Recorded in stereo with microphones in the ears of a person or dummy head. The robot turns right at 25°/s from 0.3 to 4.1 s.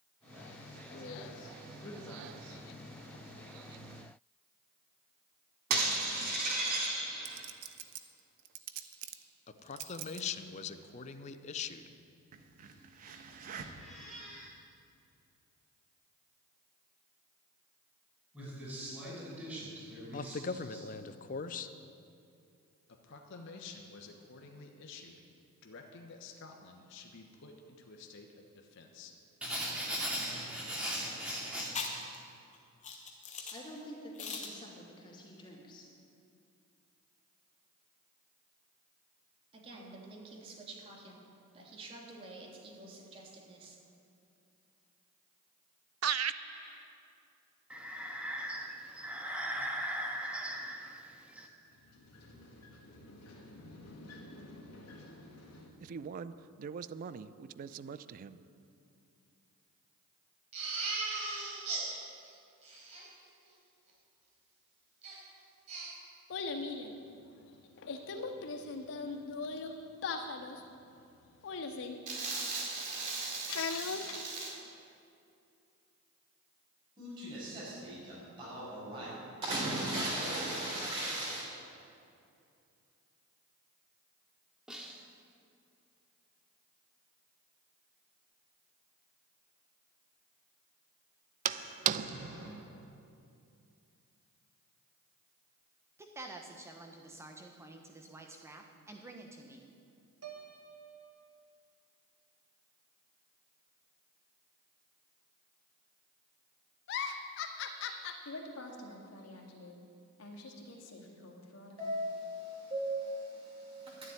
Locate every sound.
0.9 s a woman speaking: 130° left, 1.8 m; by 2.4 s 165° left, 1.8 m
5.7 s breaking glass: 50° right (ahead or behind), 4 m
7.2 s a clink: 50° right (ahead or behind), 0.6 m
9.5 s a man speaking: 35° left (ahead or behind), 0.7 m
12.3 s a crack: 40° right (ahead or behind), 1.0 m
13.8 s a squeak: 5° left (ahead or behind), 2.5 m
18.3 s a man speaking: 15° right (ahead or behind), 6 m
20.1 s a man speaking: 45° left (ahead or behind), 0.5 m
22.9 s a man speaking: 65° left (ahead or behind), 1.2 m
29.4 s writing: 5° right (ahead or behind), 2.5 m
31.8 s chewing: 40° left (ahead or behind), 1.3 m
33.5 s a woman speaking: 20° left (ahead or behind), 2.5 m
39.5 s a woman speaking: 35° right (ahead or behind), 3 m
46.0 s laughter: 70° right (ahead or behind), 0.5 m
47.7 s breathing: 10° right (ahead or behind), 1.2 m
51.7 s a sliding door: 85° left, 2 m
55.8 s a man speaking: 50° right (ahead or behind), 0.5 m
60.5 s a baby crying: 40° right (ahead or behind), 5.5 m
66.3 s a child speaking: 65° left (ahead or behind), 1.2 m
72.1 s frying: 50° right (ahead or behind), 4 m
73.5 s a child speaking: 80° left, 0.7 m
77.0 s a man speaking: 35° right (ahead or behind), 6 m
79.4 s a splash: 25° right (ahead or behind), 3.5 m
84.7 s a snare drum: 5° right (ahead or behind), 1.6 m
91.5 s a door slam: 45° right (ahead or behind), 0.5 m
96.0 s a woman speaking: 10° right (ahead or behind), 1.2 m
100.2 s a piano: 75° right (ahead or behind), 1.7 m
106.9 s a giggle: 65° left (ahead or behind), 0.9 m
108.2 s a woman speaking: 85° left, 2 m
111.8 s a chime: 20° right (ahead or behind), 2.5 m